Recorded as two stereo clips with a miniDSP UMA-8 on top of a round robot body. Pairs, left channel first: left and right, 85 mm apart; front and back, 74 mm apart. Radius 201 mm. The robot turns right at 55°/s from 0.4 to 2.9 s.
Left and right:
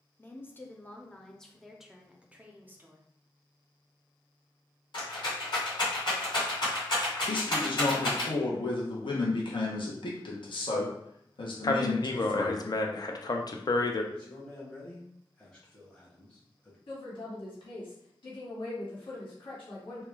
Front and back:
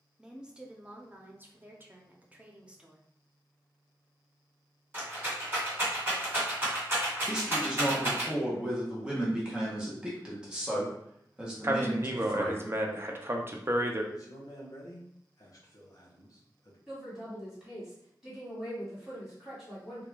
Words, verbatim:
Men stood in long lines for their turn at the trading store. History does not record whether the women became as addicted to soap as the Captain men. Captain Nemo and his men had come to bury the... Is your man ready? Asked Phil Adams. But... Silver doubled his pace, digging away with the foot of his crutch like one...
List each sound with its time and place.
0.2 s a woman speaking: 110° left, 0.7 m; by 3.0 s 110° right, 0.7 m
4.9 s a rattle: 115° left, 1.7 m
7.3 s a man speaking: 100° left, 0.8 m
11.6 s a man speaking: 125° left, 0.6 m
14.1 s a man speaking: 15° left, 0.9 m
16.9 s a woman speaking: 95° left, 1.6 m